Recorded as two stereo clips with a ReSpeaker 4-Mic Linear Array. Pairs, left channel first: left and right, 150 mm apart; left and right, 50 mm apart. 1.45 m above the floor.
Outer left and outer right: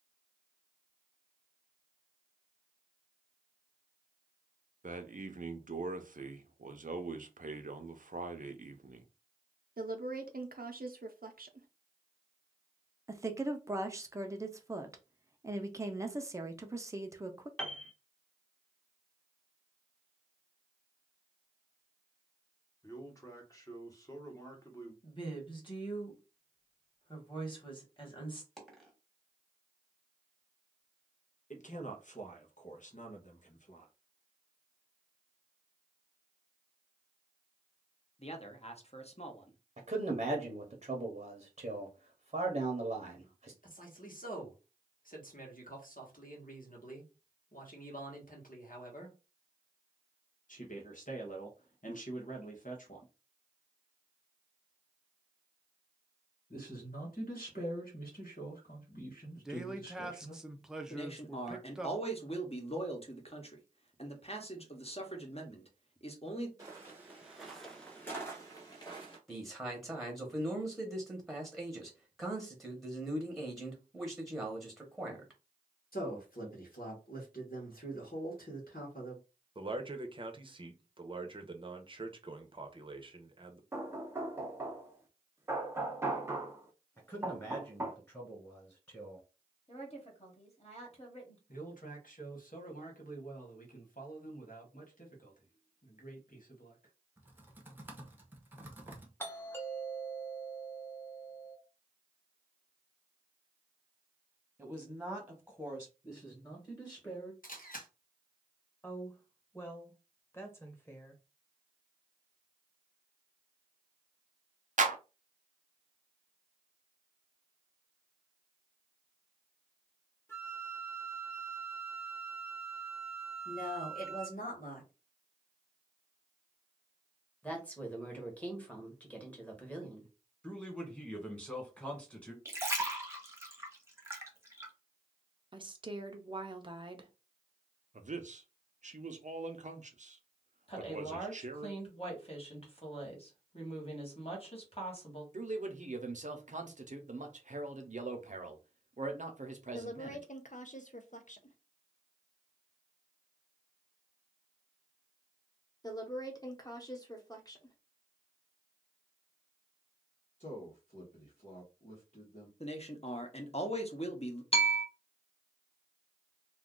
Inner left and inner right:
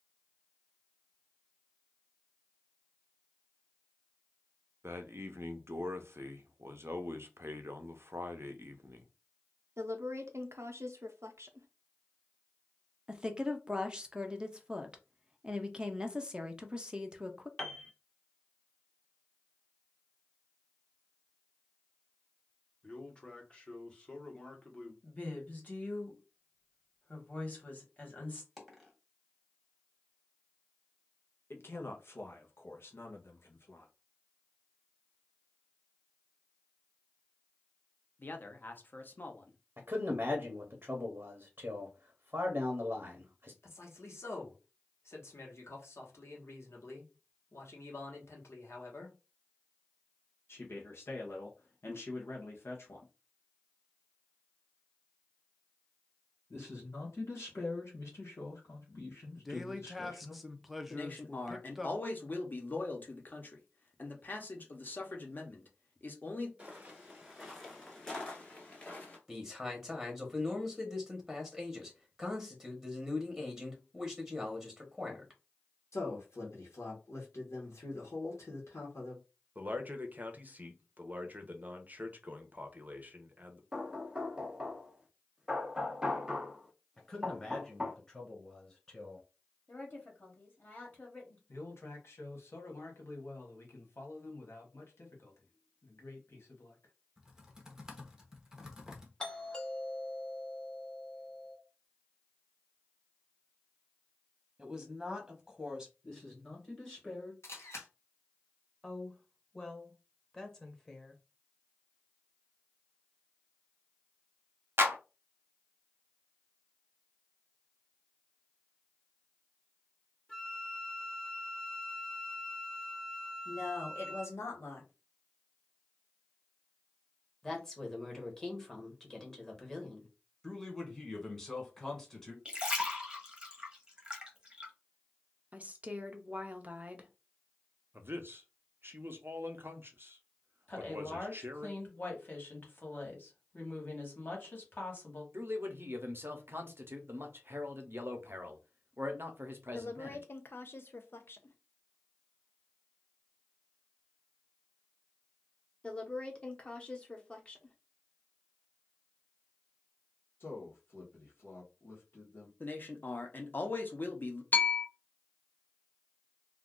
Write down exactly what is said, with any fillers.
That evening Dorothy was always paid on the Friday evening. Deliberate and cautious reflection. A thicket of brush skirted its foot, and it became necessary to proceed through a quick. The old track shows so remarkably. Bibbs, do you... Her voice was as unst... It cannot fly, of course. None of them can fly. The other asked for a small one. I couldn't imagine what the trouble was till far down the line. Precisely so, said Smerdyakov softly and reasonably, watching Ivan intently, however. She bade her stay a little, and she would readily fetch one. This is not to disparage Mister Shaw's contributions. Daily tasks and pleasures were are and up. Always will be loyal to the country, and the passage of the suffrage amendment is only... These high tides of enormously distant past ages constitute the denuding agent which the geologist required. So Flippity-Flop lifted them through the hole to the top of the... The larger the county seat, the larger the non-church-going population, and the... I couldn't imagine what the trouble was till... There are difficulties, and I ought to have written... The old track shows so remarkably well that we can follow them without much difficulty. A great piece of luck. It was not, of course... This is not to disparage... Oh, well, that's unfair. No, it was not luck. That's where the murderer came from to get into the pavilion. Truly would he of himself constitute... I stared wild-eyed. Of this, she was all unconscious. Cut a large, cleaned whitefish into fillets, removing as much as possible. Truly would he of himself constitute the much-heralded yellow peril, were it not for his present Deliberate and cautious reflection. Deliberate and cautious reflection. So Flippity-Flop lifted them. The nation are and always will be...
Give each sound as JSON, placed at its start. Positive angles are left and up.
{"t": 4.8, "sound": "a man speaking", "side_deg": -65, "distance_m": 0.6}
{"t": 9.8, "sound": "a woman speaking", "side_deg": -75, "distance_m": 0.6}
{"t": 13.1, "sound": "a woman speaking", "side_deg": -20, "distance_m": 0.5}
{"t": 17.6, "sound": "a piano", "side_deg": 5, "distance_m": 0.6}
{"t": 22.8, "sound": "a man speaking", "side_deg": 20, "distance_m": 1.0}
{"t": 25.0, "sound": "a woman speaking", "side_deg": 35, "distance_m": 1.3}
{"t": 28.6, "sound": "a dropped coin", "side_deg": 0, "distance_m": 1.3}
{"t": 31.5, "sound": "a man speaking", "side_deg": 55, "distance_m": 0.8}
{"t": 38.2, "sound": "a man speaking", "side_deg": 45, "distance_m": 0.6}
{"t": 39.8, "sound": "a man speaking", "side_deg": -50, "distance_m": 0.8}
{"t": 43.6, "sound": "a man speaking", "side_deg": 65, "distance_m": 1.2}
{"t": 50.5, "sound": "a man speaking", "side_deg": 60, "distance_m": 0.7}
{"t": 56.5, "sound": "a man speaking", "side_deg": 75, "distance_m": 1.5}
{"t": 59.4, "sound": "a man speaking", "side_deg": -5, "distance_m": 0.5}
{"t": 60.9, "sound": "a man speaking", "side_deg": 40, "distance_m": 0.9}
{"t": 66.6, "sound": "footsteps", "side_deg": -20, "distance_m": 1.5}
{"t": 69.3, "sound": "a man speaking", "side_deg": 0, "distance_m": 0.9}
{"t": 75.9, "sound": "a man speaking", "side_deg": 80, "distance_m": 1.1}
{"t": 79.5, "sound": "a man speaking", "side_deg": -35, "distance_m": 0.6}
{"t": 83.7, "sound": "knocking", "side_deg": -15, "distance_m": 0.6}
{"t": 87.0, "sound": "a man speaking", "side_deg": 5, "distance_m": 1.2}
{"t": 89.7, "sound": "a woman speaking", "side_deg": 45, "distance_m": 1.1}
{"t": 91.5, "sound": "a man speaking", "side_deg": 65, "distance_m": 1.1}
{"t": 97.2, "sound": "typing on a keyboard", "side_deg": -15, "distance_m": 0.8}
{"t": 99.2, "sound": "a doorbell", "side_deg": 15, "distance_m": 0.8}
{"t": 104.6, "sound": "a woman speaking", "side_deg": -10, "distance_m": 0.9}
{"t": 106.0, "sound": "a man speaking", "side_deg": 25, "distance_m": 1.3}
{"t": 107.4, "sound": "a camera shutter", "side_deg": 70, "distance_m": 0.9}
{"t": 108.8, "sound": "a woman speaking", "side_deg": 15, "distance_m": 1.0}
{"t": 114.8, "sound": "a clap", "side_deg": -55, "distance_m": 0.6}
{"t": 120.3, "sound": "a flute", "side_deg": 15, "distance_m": 0.9}
{"t": 123.5, "sound": "a woman speaking", "side_deg": 70, "distance_m": 1.4}
{"t": 127.4, "sound": "a woman speaking", "side_deg": 10, "distance_m": 1.1}
{"t": 130.4, "sound": "a man speaking", "side_deg": 10, "distance_m": 1.4}
{"t": 132.4, "sound": "a splash", "side_deg": -15, "distance_m": 0.8}
{"t": 135.5, "sound": "a woman speaking", "side_deg": -35, "distance_m": 0.6}
{"t": 137.9, "sound": "a man speaking", "side_deg": -55, "distance_m": 0.6}
{"t": 140.7, "sound": "a woman speaking", "side_deg": 40, "distance_m": 1.3}
{"t": 145.3, "sound": "a man speaking", "side_deg": -55, "distance_m": 0.7}
{"t": 149.7, "sound": "a woman speaking", "side_deg": 55, "distance_m": 0.6}
{"t": 155.8, "sound": "a woman speaking", "side_deg": 25, "distance_m": 0.9}
{"t": 160.4, "sound": "a man speaking", "side_deg": 55, "distance_m": 1.1}
{"t": 162.6, "sound": "a man speaking", "side_deg": 45, "distance_m": 0.7}
{"t": 164.5, "sound": "a bell", "side_deg": 40, "distance_m": 0.6}